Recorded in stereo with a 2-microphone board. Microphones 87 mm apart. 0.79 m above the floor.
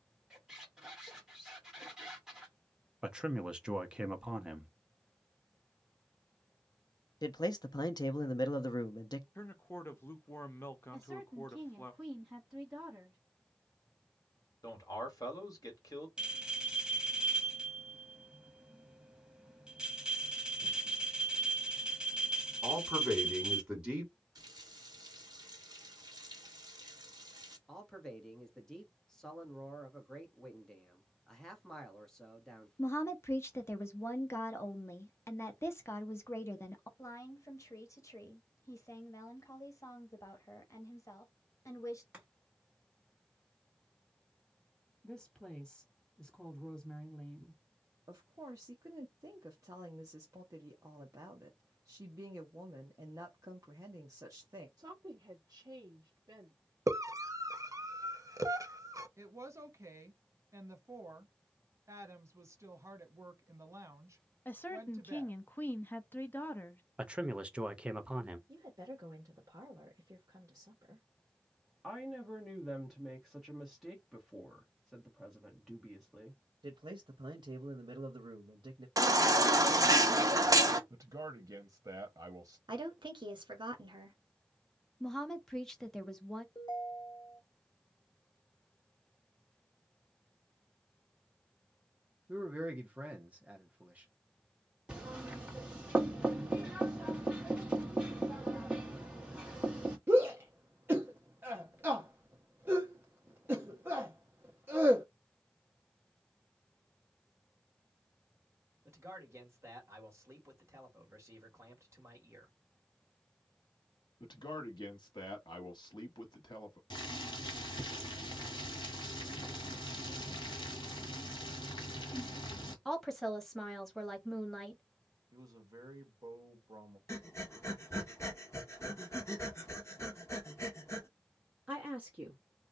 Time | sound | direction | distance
0.3 | a squeak | 5° right (ahead or behind) | 1.2 m
3.0 | a man speaking | 10° right (ahead or behind) | 0.6 m
7.2 | a man speaking | 50° left (ahead or behind) | 0.5 m
9.3 | a man speaking | 25° left (ahead or behind) | 0.6 m
10.9 | a woman speaking | 5° right (ahead or behind) | 1.0 m
14.6 | a man speaking | 45° left (ahead or behind) | 1.4 m
16.2 | a bell | 10° right (ahead or behind) | 0.7 m
22.6 | a man speaking | 10° right (ahead or behind) | 1.7 m
24.4 | a running tap | 50° right (ahead or behind) | 1.1 m
27.7 | a man speaking | 5° left (ahead or behind) | 1.1 m
32.8 | a woman speaking | 30° left (ahead or behind) | 0.7 m
37.0 | a woman speaking | 35° left (ahead or behind) | 1.1 m
42.1 | chopping | 15° right (ahead or behind) | 1.8 m
45.0 | a woman speaking | 5° left (ahead or behind) | 1.5 m
48.1 | a woman speaking | 35° right (ahead or behind) | 0.7 m
54.8 | a woman speaking | 40° right (ahead or behind) | 1.0 m
56.9 | a scream | 40° right (ahead or behind) | 0.7 m
59.2 | a woman speaking | 35° right (ahead or behind) | 0.8 m
64.5 | a woman speaking | 20° left (ahead or behind) | 0.6 m
67.0 | a man speaking | 15° right (ahead or behind) | 0.5 m
68.5 | a woman speaking | 35° right (ahead or behind) | 1.1 m
71.8 | a woman speaking | centre (ahead or behind) | 1.0 m
76.6 | a man speaking | 65° right (ahead or behind) | 0.8 m
79.0 | a baby crying | 45° right (ahead or behind) | 0.6 m
80.9 | a man speaking | 45° right (ahead or behind) | 0.7 m
82.7 | a woman speaking | 65° right (ahead or behind) | 1.4 m
85.0 | a woman speaking | 5° left (ahead or behind) | 0.7 m
86.5 | a ringtone | 55° left (ahead or behind) | 1.1 m
92.3 | a man speaking | 20° right (ahead or behind) | 0.7 m
94.9 | knocking | 15° right (ahead or behind) | 1.1 m
100.1 | a shout | 25° right (ahead or behind) | 0.6 m
108.8 | a man speaking | 30° right (ahead or behind) | 1.5 m
114.2 | a man speaking | 60° left (ahead or behind) | 1.2 m
116.9 | boiling | 65° left (ahead or behind) | 1.3 m
122.8 | a woman speaking | centre (ahead or behind) | 1.0 m
125.3 | a man speaking | 45° right (ahead or behind) | 1.0 m
127.1 | breathing | 30° left (ahead or behind) | 0.8 m
131.7 | a woman speaking | 15° right (ahead or behind) | 1.0 m